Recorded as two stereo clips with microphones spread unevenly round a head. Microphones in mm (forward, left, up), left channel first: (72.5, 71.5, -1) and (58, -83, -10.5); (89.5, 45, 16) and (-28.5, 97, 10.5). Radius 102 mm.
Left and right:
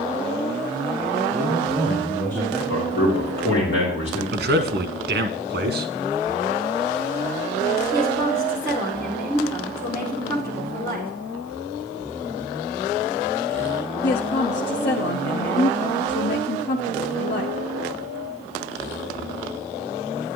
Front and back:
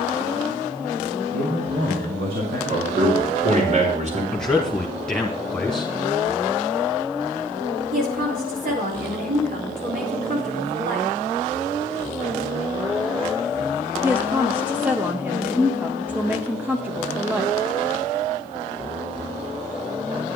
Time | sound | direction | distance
1.3 | a man speaking | 170° left | 1.8 m
2.7 | a man speaking | 125° left | 3 m
4.3 | a man speaking | 110° right | 1.2 m
7.9 | a woman speaking | 165° left | 3.5 m
14.0 | a woman speaking | 80° left | 0.8 m